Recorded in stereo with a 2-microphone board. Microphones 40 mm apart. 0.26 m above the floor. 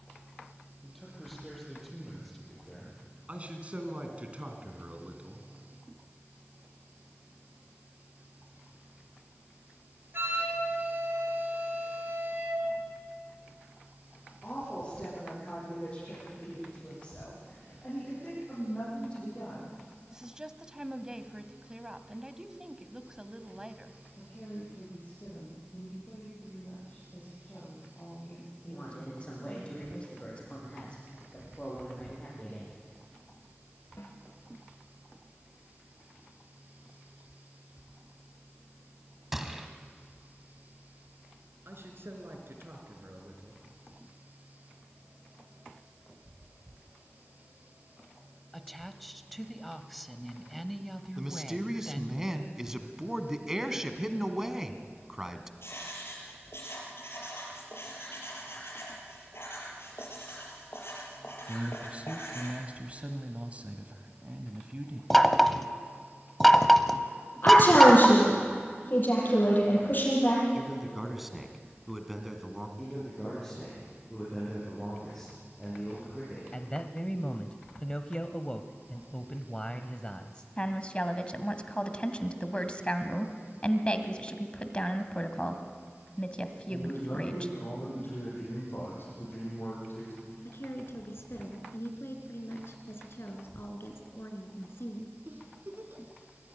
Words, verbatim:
It took her scarcely two minutes to get there. I should so like to talk to her a little. Awful Stefan Arkadyevich kept repeating to himself, and he could think of nothing to be done. This is just the time of day for it to clear up, and I do think it looks a little lighter. You wanted in some way to replace the birds upon the nest. The poor woman made it happy again. I should so like to talk to her a little. Attached to the oxen in any other way. The mysterious man is aboard the airship, hidden away, cried. During the pursuit, the master suddenly lost sight of her, and in a few days... I challenge you! He ejaculated and pushing back... Even the garter snake, who had been there the long... Even the garter snake, who had been there the longest, and the old cricket... At that very moment, Pinocchio awoke and opened wide his eyes. Pan Rosyalovich at once called attention to the word scoundrel, and begged that it should be put down in the protocol. Mitya fumed with rage. He carried Toby's fiddle, and he played pretty much as he chose, all against the organ and singing.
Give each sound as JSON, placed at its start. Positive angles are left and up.
{"t": 0.8, "sound": "a man speaking", "side_deg": 5, "distance_m": 7.5}
{"t": 3.3, "sound": "a man speaking", "side_deg": -30, "distance_m": 3.0}
{"t": 10.1, "sound": "a flute", "side_deg": -60, "distance_m": 4.0}
{"t": 14.4, "sound": "a woman speaking", "side_deg": 25, "distance_m": 9.5}
{"t": 20.1, "sound": "a woman speaking", "side_deg": -15, "distance_m": 1.2}
{"t": 24.2, "sound": "a woman speaking", "side_deg": 35, "distance_m": 6.0}
{"t": 28.6, "sound": "a man speaking", "side_deg": 25, "distance_m": 9.0}
{"t": 34.0, "sound": "a snare drum", "side_deg": 80, "distance_m": 5.0}
{"t": 39.3, "sound": "a gunshot", "side_deg": -5, "distance_m": 1.8}
{"t": 41.6, "sound": "a man speaking", "side_deg": -65, "distance_m": 4.0}
{"t": 48.5, "sound": "a woman speaking", "side_deg": 0, "distance_m": 1.1}
{"t": 51.2, "sound": "a man speaking", "side_deg": -10, "distance_m": 1.7}
{"t": 55.6, "sound": "writing", "side_deg": 70, "distance_m": 5.0}
{"t": 61.5, "sound": "a man speaking", "side_deg": -35, "distance_m": 1.2}
{"t": 65.1, "sound": "knocking", "side_deg": 5, "distance_m": 1.0}
{"t": 67.4, "sound": "a woman speaking", "side_deg": 45, "distance_m": 8.0}
{"t": 70.5, "sound": "a man speaking", "side_deg": -5, "distance_m": 2.5}
{"t": 72.8, "sound": "a man speaking", "side_deg": 10, "distance_m": 7.5}
{"t": 76.5, "sound": "a man speaking", "side_deg": 20, "distance_m": 1.0}
{"t": 80.6, "sound": "a woman speaking", "side_deg": 25, "distance_m": 1.7}
{"t": 86.7, "sound": "a man speaking", "side_deg": 55, "distance_m": 10.0}
{"t": 90.5, "sound": "a woman speaking", "side_deg": 70, "distance_m": 3.0}
{"t": 95.2, "sound": "a giggle", "side_deg": -55, "distance_m": 2.5}